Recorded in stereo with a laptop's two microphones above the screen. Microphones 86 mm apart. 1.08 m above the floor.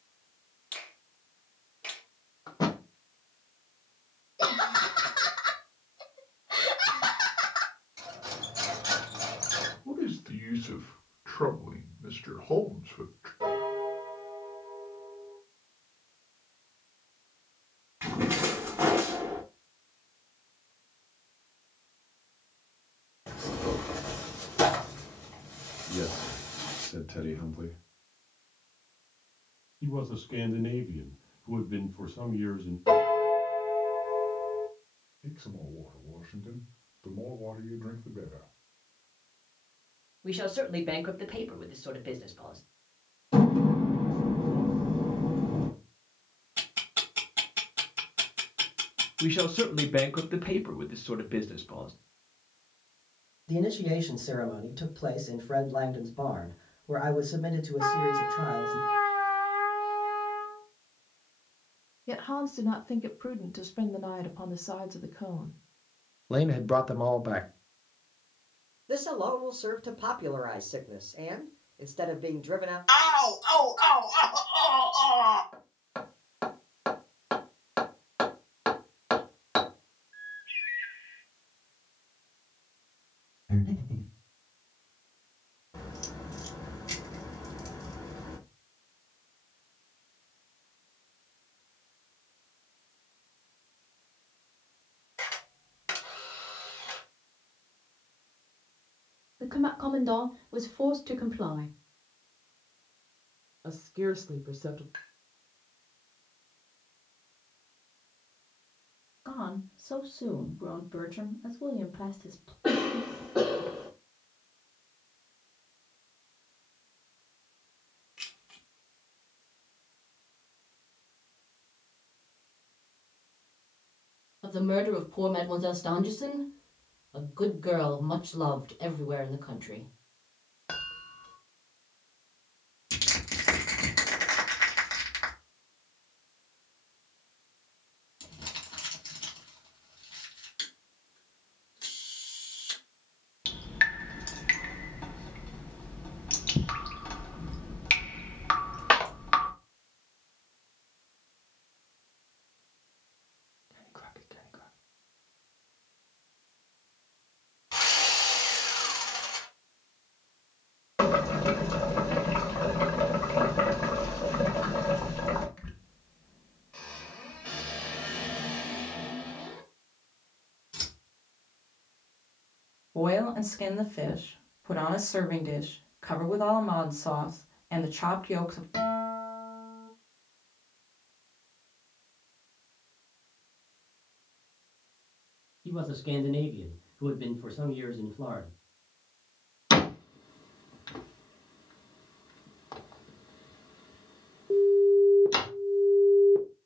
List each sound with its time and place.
0.7 s a finger snap: 15° left (ahead or behind), 0.8 m
2.5 s a thud: 45° left (ahead or behind), 0.5 m
4.4 s laughter: 55° left (ahead or behind), 0.6 m
8.0 s cutlery clinking: 45° right (ahead or behind), 0.7 m
9.8 s a man speaking: 25° left (ahead or behind), 1.2 m
13.4 s a piano: 55° right (ahead or behind), 0.8 m
18.0 s a splash: 25° right (ahead or behind), 0.7 m
23.3 s tearing paper: 25° left (ahead or behind), 1.1 m
25.9 s a man speaking: 20° left (ahead or behind), 0.8 m
29.8 s a man speaking: 70° left (ahead or behind), 1.5 m
32.9 s a piano: 55° left (ahead or behind), 1.2 m
35.2 s a man speaking: 10° left (ahead or behind), 1.0 m
40.2 s a man speaking: 15° right (ahead or behind), 0.9 m
43.3 s a door slam: 80° left, 1.2 m
46.6 s ticking: 25° right (ahead or behind), 1.0 m
49.2 s a man speaking: 20° left (ahead or behind), 0.7 m
53.5 s a man speaking: 55° left (ahead or behind), 1.5 m
57.8 s a trumpet: 70° left (ahead or behind), 0.8 m
62.1 s a woman speaking: 30° left (ahead or behind), 0.7 m
66.3 s a man speaking: 5° left (ahead or behind), 0.5 m
68.9 s a man speaking: 80° right, 0.6 m
72.9 s a shout: 45° left (ahead or behind), 0.5 m
75.5 s hammering: 15° left (ahead or behind), 0.7 m
80.1 s a bird: 30° left (ahead or behind), 1.3 m
83.5 s breathing: 55° left (ahead or behind), 1.5 m
85.7 s a crack: 40° left (ahead or behind), 1.0 m
95.2 s a camera shutter: 25° left (ahead or behind), 1.2 m
99.4 s a woman speaking: 45° right (ahead or behind), 0.8 m
103.6 s a woman speaking: 30° right (ahead or behind), 0.6 m
104.9 s tapping: 65° right (ahead or behind), 0.5 m
109.2 s a woman speaking: 55° left (ahead or behind), 0.8 m
112.6 s a cough: centre (ahead or behind), 0.7 m
118.2 s keys jangling: 5° right (ahead or behind), 0.5 m
124.4 s a woman speaking: 60° left (ahead or behind), 1.6 m
130.7 s a chime: 15° left (ahead or behind), 0.5 m
132.9 s crushing: 40° left (ahead or behind), 1.2 m
138.2 s crumpling: 70° left (ahead or behind), 1.5 m
140.6 s a camera shutter: 55° left (ahead or behind), 1.4 m
143.4 s dripping: 15° left (ahead or behind), 0.6 m
148.9 s a clap: 15° left (ahead or behind), 0.8 m
153.7 s whispering: 40° left (ahead or behind), 0.5 m
157.7 s sawing: 55° left (ahead or behind), 1.4 m
161.0 s boiling: 30° left (ahead or behind), 0.9 m
165.6 s a squeak: 15° left (ahead or behind), 0.8 m
170.7 s scissors: 60° left (ahead or behind), 1.5 m
172.9 s a woman speaking: 30° left (ahead or behind), 1.0 m
178.7 s a guitar: 45° left (ahead or behind), 1.3 m
185.7 s a man speaking: 70° left (ahead or behind), 1.2 m
189.7 s a door slam: 50° left (ahead or behind), 0.7 m
194.5 s an alarm: 15° right (ahead or behind), 0.6 m